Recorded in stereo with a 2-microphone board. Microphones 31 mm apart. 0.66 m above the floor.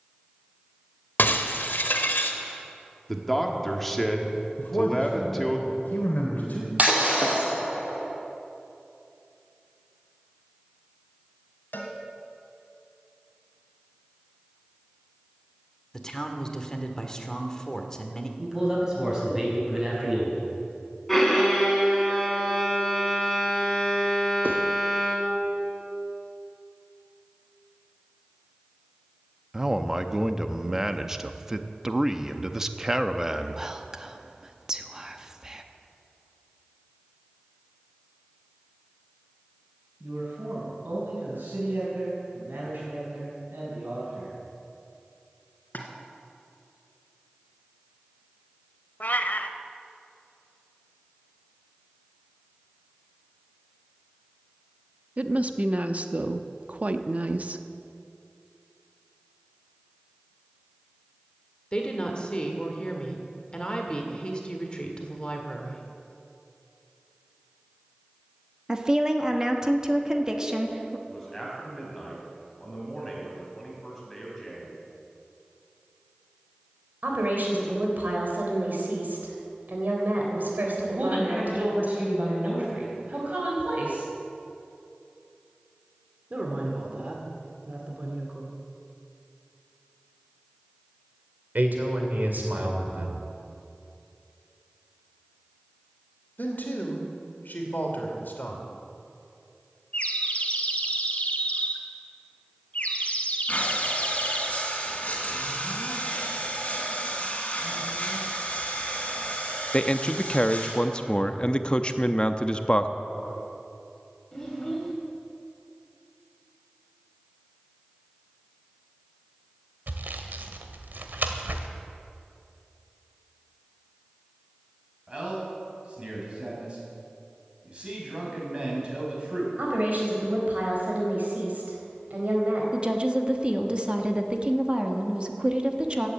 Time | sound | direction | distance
1.2 | breaking glass | 75° left (ahead or behind) | 1.1 m
3.1 | a man speaking | 5° left (ahead or behind) | 1.6 m
4.6 | a man speaking | 60° left (ahead or behind) | 2.0 m
6.8 | breaking glass | 45° right (ahead or behind) | 5 m
11.7 | a cowbell | 75° left (ahead or behind) | 1.9 m
15.9 | a man speaking | 15° left (ahead or behind) | 1.6 m
18.4 | a man speaking | 20° right (ahead or behind) | 5 m
21.1 | a violin | centre (ahead or behind) | 4 m
24.4 | footsteps | 65° right (ahead or behind) | 1.5 m
29.5 | a man speaking | 15° right (ahead or behind) | 0.7 m
33.6 | whispering | 15° right (ahead or behind) | 0.9 m
40.0 | a man speaking | 80° right | 5 m
45.7 | a splash | 55° left (ahead or behind) | 2.0 m
49.0 | a cat meowing | 60° left (ahead or behind) | 0.8 m
55.2 | a woman speaking | 45° right (ahead or behind) | 0.7 m
61.7 | a woman speaking | 25° left (ahead or behind) | 1.6 m
68.7 | a woman speaking | 20° right (ahead or behind) | 1.1 m
71.1 | a man speaking | 5° left (ahead or behind) | 4.5 m
77.0 | a woman speaking | 60° right (ahead or behind) | 3.5 m
80.9 | a woman speaking | 50° right (ahead or behind) | 3.5 m
86.3 | a man speaking | 40° right (ahead or behind) | 2.0 m
91.5 | a man speaking | 60° right (ahead or behind) | 2.5 m
96.4 | a man speaking | 65° left (ahead or behind) | 2.5 m
99.9 | a bird | 40° left (ahead or behind) | 1.3 m
103.5 | breathing | 40° left (ahead or behind) | 2.5 m
109.7 | a man speaking | 30° left (ahead or behind) | 0.6 m
114.3 | a child speaking | 15° left (ahead or behind) | 3 m
119.9 | sawing | 65° right (ahead or behind) | 1.2 m
125.1 | a man speaking | 35° right (ahead or behind) | 4.5 m
129.6 | a woman speaking | 55° right (ahead or behind) | 4 m
132.7 | a woman speaking | 35° right (ahead or behind) | 1.2 m